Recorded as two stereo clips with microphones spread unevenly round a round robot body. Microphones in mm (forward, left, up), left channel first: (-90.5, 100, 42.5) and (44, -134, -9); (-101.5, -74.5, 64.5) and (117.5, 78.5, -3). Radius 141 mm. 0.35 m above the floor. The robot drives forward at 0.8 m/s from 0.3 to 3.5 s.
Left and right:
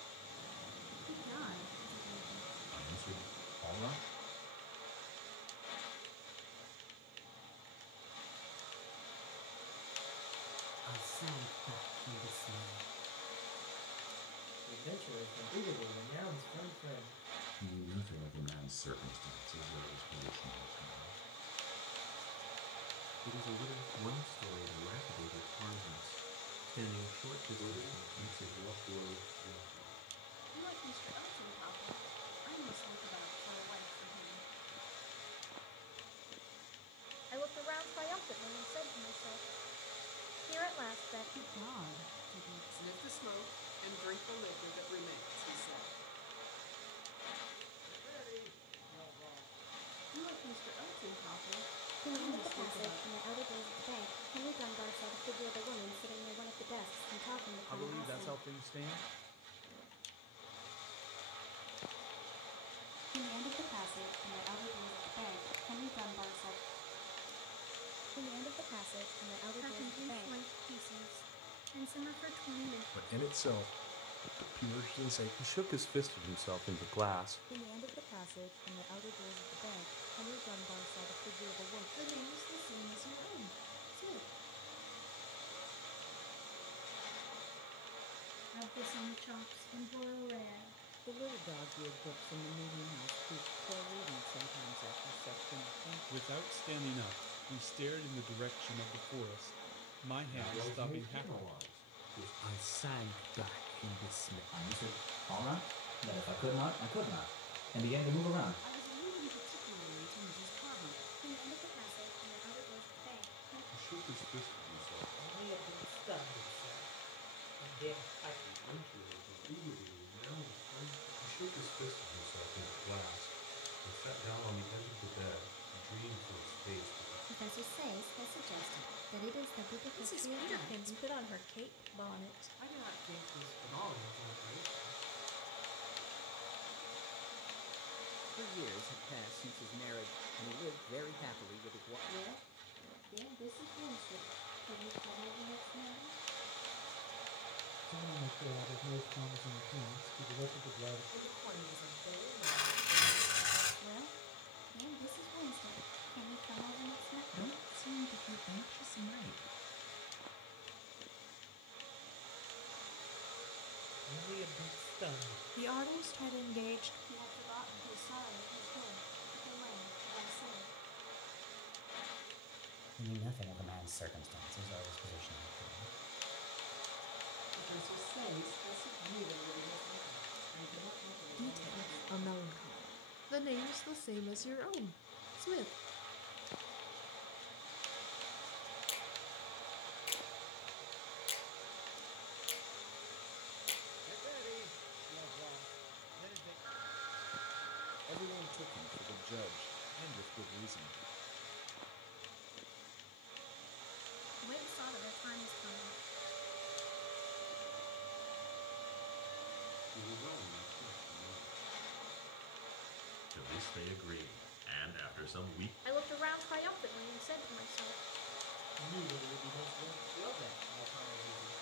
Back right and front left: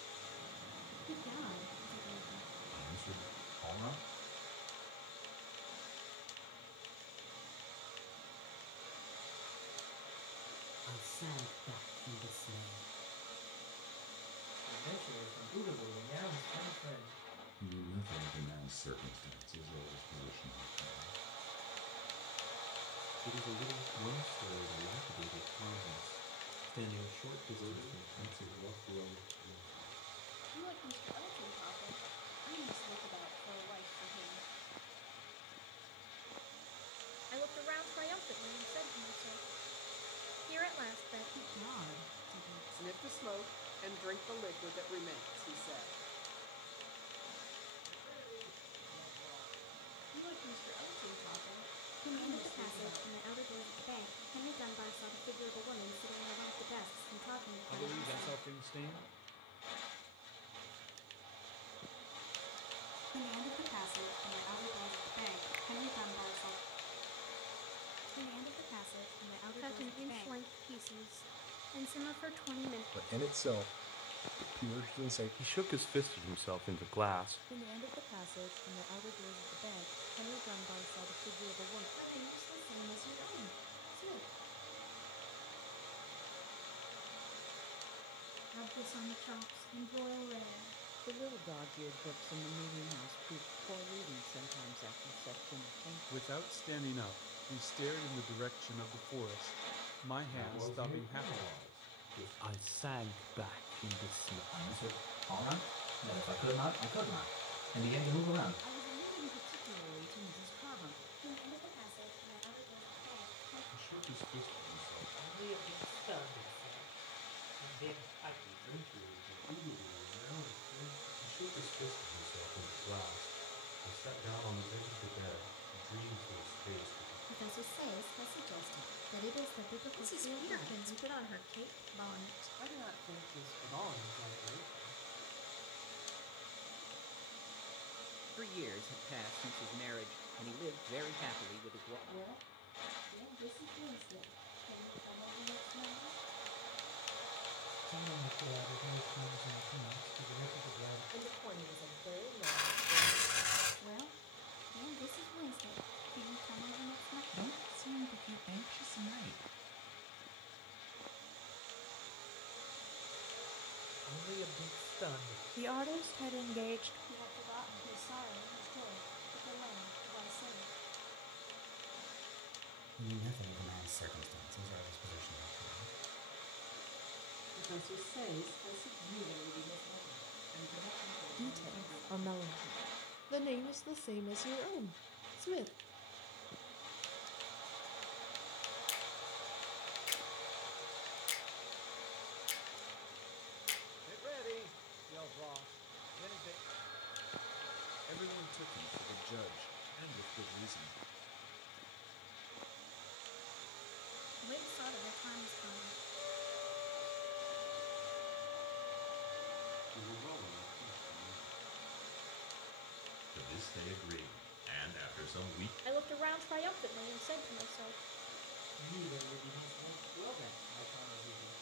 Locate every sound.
1.1 s a woman speaking: 70° right, 4 m; by 2.5 s 90° right, 4 m
2.7 s a man speaking: straight behind, 6.5 m
10.8 s a man speaking: 75° right, 4.5 m
14.7 s a man speaking: 170° right, 6 m
17.6 s a man speaking: 160° left, 6.5 m
23.2 s a man speaking: 75° right, 4.5 m
27.6 s a man speaking: 155° right, 8 m
30.5 s a woman speaking: 150° left, 2.5 m
37.3 s a woman speaking: 30° left, 1.1 m
41.4 s a woman speaking: 15° left, 3 m
42.7 s a woman speaking: 100° left, 1.5 m
47.9 s a man speaking: 150° right, 5 m
50.1 s a woman speaking: 140° right, 4.5 m
52.0 s a woman speaking: 165° right, 1.7 m
57.7 s a man speaking: 90° right, 1.4 m
63.1 s a woman speaking: 10° left, 3.5 m
65.5 s a finger snap: 45° left, 0.6 m
68.2 s a woman speaking: 125° right, 1.2 m
69.6 s a woman speaking: 40° right, 1.2 m
72.9 s a man speaking: 95° left, 1.1 m
75.4 s a man speaking: 15° right, 0.9 m
77.5 s a woman speaking: 40° left, 0.9 m
82.0 s a woman speaking: 175° right, 3.5 m
88.5 s a woman speaking: 115° right, 5 m
91.1 s a woman speaking: 20° left, 0.8 m
96.1 s a man speaking: 55° right, 1.0 m
100.3 s a man speaking: 160° right, 7 m
102.4 s a man speaking: 85° left, 0.9 m
104.5 s a man speaking: 160° right, 7.5 m
108.6 s a woman speaking: 45° right, 3.5 m
111.2 s a woman speaking: 150° right, 6 m
113.7 s a man speaking: 135° right, 5 m
115.2 s a man speaking: 155° right, 8.5 m
118.4 s a man speaking: 165° left, 6.5 m
121.2 s a man speaking: 170° left, 7 m
127.3 s a woman speaking: 100° right, 2.0 m
130.0 s a woman speaking: straight behind, 1.7 m
132.6 s a man speaking: 35° right, 3.5 m
138.4 s a man speaking: 35° left, 0.9 m
142.1 s a woman speaking: 140° right, 6.5 m
147.9 s a man speaking: 160° right, 6.5 m
151.1 s a woman speaking: 130° left, 2 m
152.4 s tearing paper: 170° left, 3.5 m
153.8 s a woman speaking: 165° left, 3.5 m
157.3 s a woman speaking: 65° left, 1.7 m
164.1 s a man speaking: 55° right, 1.5 m
165.6 s a woman speaking: 100° left, 1.4 m
167.1 s a woman speaking: 40° right, 2.5 m
173.0 s a man speaking: 20° left, 2.5 m
177.6 s a woman speaking: 55° right, 4.5 m
179.0 s a man speaking: 165° left, 7 m
181.4 s a woman speaking: 75° left, 1.1 m
183.3 s a woman speaking: 145° left, 1.1 m
188.9 s a finger snap: 170° right, 0.7 m
194.1 s a man speaking: 35° right, 1.5 m
196.6 s a phone ringing: 80° right, 2.5 m
198.1 s a man speaking: 115° right, 1.3 m
204.4 s a woman speaking: 165° left, 1.9 m
206.1 s a flute: 50° right, 4 m
209.9 s a man speaking: 175° left, 4 m
213.3 s a man speaking: 95° right, 4 m
215.8 s a woman speaking: 80° left, 1.4 m
218.8 s a man speaking: 170° right, 4.5 m
220.1 s a man speaking: 165° left, 8.5 m